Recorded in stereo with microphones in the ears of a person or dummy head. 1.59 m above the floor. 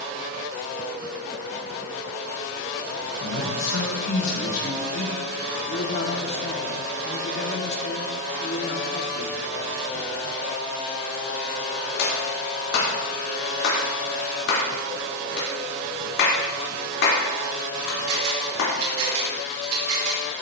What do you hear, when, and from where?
3.2 s a man speaking: 85° left, 4.5 m
5.7 s a man speaking: 60° left (ahead or behind), 1.7 m
12.0 s a clap: 60° left (ahead or behind), 3.5 m
18.1 s a camera shutter: 75° right (ahead or behind), 4 m